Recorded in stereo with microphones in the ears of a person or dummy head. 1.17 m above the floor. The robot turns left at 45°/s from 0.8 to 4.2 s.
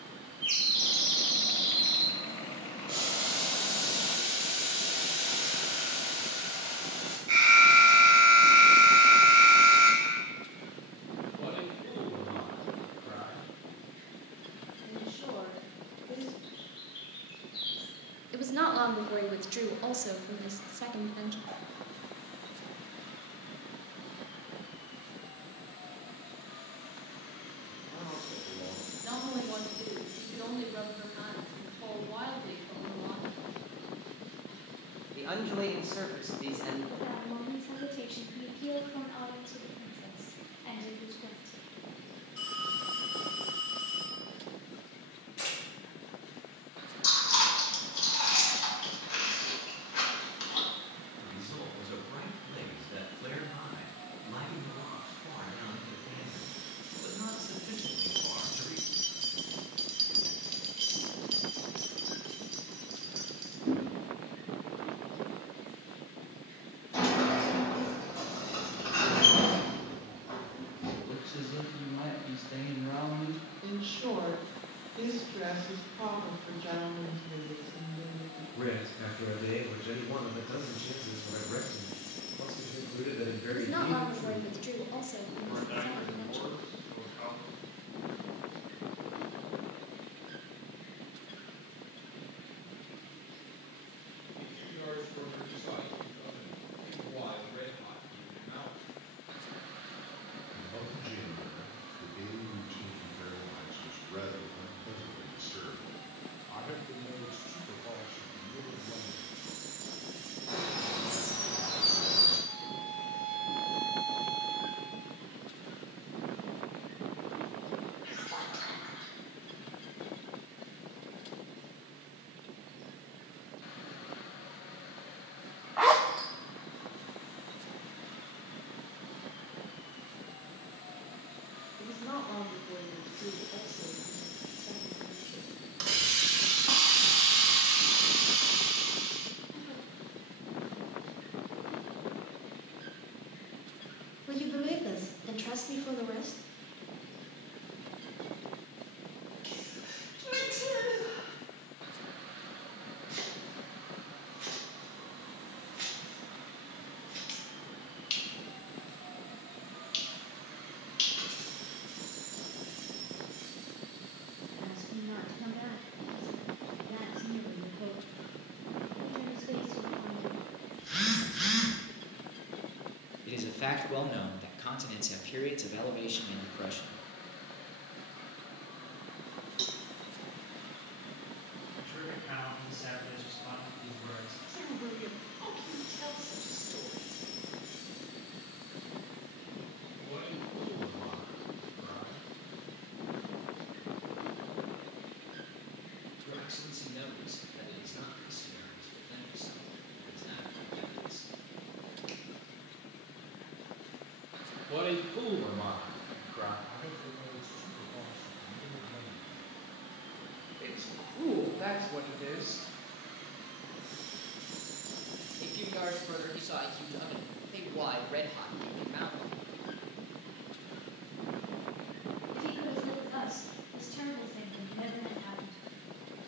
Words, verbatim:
It was not long before he withdrew also from his second venture. Not knowing what to do, he could only rub her hands and fall wildly from her water. The undulating surface of these and without a moment's hesitation, he appealed for an audience with the princess, and it was granted. The result was a bright blaze that flared high, lighting the rocks far down into the canyon, but not sufficiently far to reach. Looks as if you might be staying around. In short, this dress is proper for gentlemen's visits and limited. Grant, after a day in which any one of a dozen chances would have wrecked him, must have concluded that in very deep not long before he withdrew also from his second venture. Words, Lord Howland. A few yards from Riverside he felt a big wad red hot in his mouth. Above the jail there, the daily routine of their lives was rather unpleasantly disturbed. I have been made superhall should be near London. It was not long before he withdrew also from his second venture. Will you believe this and trust me for the rest? Me too. Ask me not to come back, he said. That's nearly your vote. He turned his face to the fire. It is a fact well known that continents have periods of elevation and depression. A terrific howl from the savages responded to these words. Sir William, how can you tell such a story? What a fool am I, he cried. Your Excellency knows that it is not customary to defend yourself when attacked by enemies. What a fool am I, he cried. I have been made superhall should be near London. It's cruel, that's what it is. A few yards further he saw a huge oven with a wide, red-hot, gaping mouth. If he could have fled thus, this terrible thing would never have happened.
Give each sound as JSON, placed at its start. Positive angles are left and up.
{"t": 0.4, "sound": "a bird", "azimuth_deg": -90, "distance_m": 1.2}
{"t": 2.9, "sound": "boiling", "azimuth_deg": -155, "distance_m": 0.7}
{"t": 7.3, "sound": "an alarm", "side_deg": -20, "distance_m": 0.7}
{"t": 11.4, "sound": "a man speaking", "side_deg": 30, "distance_m": 2.0}
{"t": 14.8, "sound": "a woman speaking", "side_deg": 15, "distance_m": 1.1}
{"t": 16.4, "sound": "a bird", "side_deg": 20, "distance_m": 0.5}
{"t": 18.3, "sound": "a woman speaking", "side_deg": -50, "distance_m": 0.5}
{"t": 21.4, "sound": "a whoosh", "side_deg": -50, "distance_m": 1.2}
{"t": 27.6, "sound": "a man speaking", "side_deg": 25, "distance_m": 0.8}
{"t": 29.0, "sound": "a woman speaking", "side_deg": -10, "distance_m": 1.2}
{"t": 35.1, "sound": "a man speaking", "side_deg": -10, "distance_m": 0.6}
{"t": 36.9, "sound": "a woman speaking", "side_deg": 30, "distance_m": 0.5}
{"t": 42.4, "sound": "a phone ringing", "side_deg": 65, "distance_m": 1.5}
{"t": 45.4, "sound": "a camera shutter", "side_deg": 60, "distance_m": 1.6}
{"t": 47.0, "sound": "chewing", "side_deg": 80, "distance_m": 1.6}
{"t": 51.2, "sound": "a man speaking", "side_deg": -65, "distance_m": 1.3}
{"t": 57.8, "sound": "keys jangling", "side_deg": -30, "distance_m": 0.5}
{"t": 63.7, "sound": "a thud", "side_deg": -60, "distance_m": 1.0}
{"t": 66.9, "sound": "a sliding door", "side_deg": 15, "distance_m": 1.4}
{"t": 71.0, "sound": "a man speaking", "side_deg": 55, "distance_m": 1.4}
{"t": 73.6, "sound": "a woman speaking", "side_deg": -30, "distance_m": 1.3}
{"t": 78.5, "sound": "a man speaking", "side_deg": 70, "distance_m": 0.6}
{"t": 83.5, "sound": "a woman speaking", "side_deg": 35, "distance_m": 0.5}
{"t": 85.4, "sound": "a man speaking", "side_deg": 50, "distance_m": 1.2}
{"t": 94.3, "sound": "a man speaking", "side_deg": 35, "distance_m": 2.0}
{"t": 100.5, "sound": "a man speaking", "side_deg": -10, "distance_m": 1.6}
{"t": 106.5, "sound": "a man speaking", "side_deg": 15, "distance_m": 0.7}
{"t": 110.5, "sound": "a bird", "side_deg": 20, "distance_m": 1.0}
{"t": 112.5, "sound": "a violin", "side_deg": 5, "distance_m": 1.3}
{"t": 118.0, "sound": "a splash", "side_deg": 30, "distance_m": 2.0}
{"t": 125.8, "sound": "a zipper", "side_deg": -5, "distance_m": 0.5}
{"t": 131.8, "sound": "a woman speaking", "side_deg": 20, "distance_m": 0.7}
{"t": 135.8, "sound": "a hiss", "side_deg": -70, "distance_m": 0.8}
{"t": 139.5, "sound": "a giggle", "side_deg": 35, "distance_m": 2.0}
{"t": 144.3, "sound": "a woman speaking", "side_deg": 5, "distance_m": 0.8}
{"t": 149.4, "sound": "a sneeze", "side_deg": 10, "distance_m": 1.0}
{"t": 153.1, "sound": "chopping", "side_deg": -40, "distance_m": 0.7}
{"t": 157.3, "sound": "a finger snap", "side_deg": 40, "distance_m": 1.0}
{"t": 161.2, "sound": "a dropped coin", "side_deg": 25, "distance_m": 2.0}
{"t": 164.6, "sound": "a woman speaking", "side_deg": -65, "distance_m": 0.5}
{"t": 170.8, "sound": "a phone buzzing", "side_deg": 0, "distance_m": 0.6}
{"t": 173.3, "sound": "a man speaking", "side_deg": 40, "distance_m": 0.6}
{"t": 179.6, "sound": "a cowbell", "side_deg": -40, "distance_m": 0.6}
{"t": 181.8, "sound": "a man speaking", "side_deg": 20, "distance_m": 1.7}
{"t": 184.5, "sound": "a woman speaking", "side_deg": -5, "distance_m": 0.9}
{"t": 190.1, "sound": "a man speaking", "side_deg": 25, "distance_m": 2.5}
{"t": 196.2, "sound": "a man speaking", "side_deg": 65, "distance_m": 1.1}
{"t": 202.1, "sound": "a finger snap", "side_deg": -30, "distance_m": 0.8}
{"t": 204.7, "sound": "a man speaking", "side_deg": -30, "distance_m": 0.9}
{"t": 206.6, "sound": "a man speaking", "side_deg": -25, "distance_m": 1.5}
{"t": 210.6, "sound": "a woman speaking", "side_deg": -10, "distance_m": 1.0}
{"t": 215.4, "sound": "a man speaking", "side_deg": -40, "distance_m": 0.7}
{"t": 222.3, "sound": "a woman speaking", "side_deg": 75, "distance_m": 1.5}